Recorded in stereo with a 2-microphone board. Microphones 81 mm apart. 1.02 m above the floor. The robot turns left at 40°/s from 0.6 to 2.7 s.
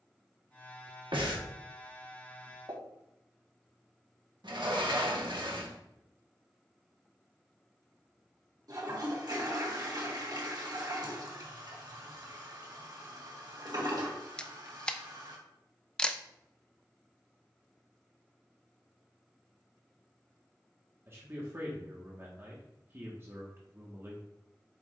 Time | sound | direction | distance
1.1 | breathing | 90° right | 1.3 m
2.7 | a pop | 80° right | 2.5 m
4.4 | a sliding door | 65° right (ahead or behind) | 1.4 m
8.7 | a toilet flushing | 55° right (ahead or behind) | 1.4 m
14.4 | a camera shutter | 10° left (ahead or behind) | 0.5 m
21.1 | a man speaking | 30° right (ahead or behind) | 1.3 m